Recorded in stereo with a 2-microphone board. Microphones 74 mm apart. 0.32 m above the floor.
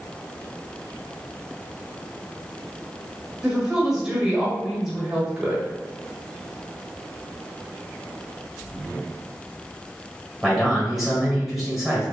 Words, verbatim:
To fulfill this duty, all means were held good. By dawn, he saw many interesting sights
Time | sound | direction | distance
3.4 | a woman speaking | 10° right (ahead or behind) | 1.2 m
10.4 | a man speaking | centre (ahead or behind) | 1.5 m